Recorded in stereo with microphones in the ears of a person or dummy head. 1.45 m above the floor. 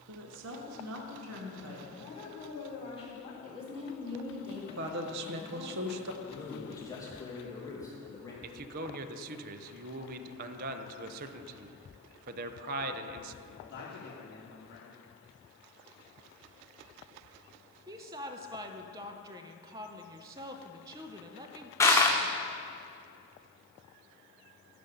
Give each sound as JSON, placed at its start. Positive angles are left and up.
{"t": 0.1, "sound": "a woman speaking", "side_deg": -75, "distance_m": 1.3}
{"t": 1.9, "sound": "a woman speaking", "side_deg": 35, "distance_m": 3.5}
{"t": 3.4, "sound": "a woman speaking", "side_deg": -30, "distance_m": 2.5}
{"t": 4.8, "sound": "a woman speaking", "side_deg": -55, "distance_m": 1.0}
{"t": 6.2, "sound": "a man speaking", "side_deg": 20, "distance_m": 2.5}
{"t": 8.4, "sound": "a man speaking", "side_deg": -45, "distance_m": 0.7}
{"t": 13.4, "sound": "a man speaking", "side_deg": 60, "distance_m": 1.6}
{"t": 17.9, "sound": "a woman speaking", "side_deg": -20, "distance_m": 0.7}
{"t": 21.8, "sound": "crushing", "side_deg": 10, "distance_m": 0.7}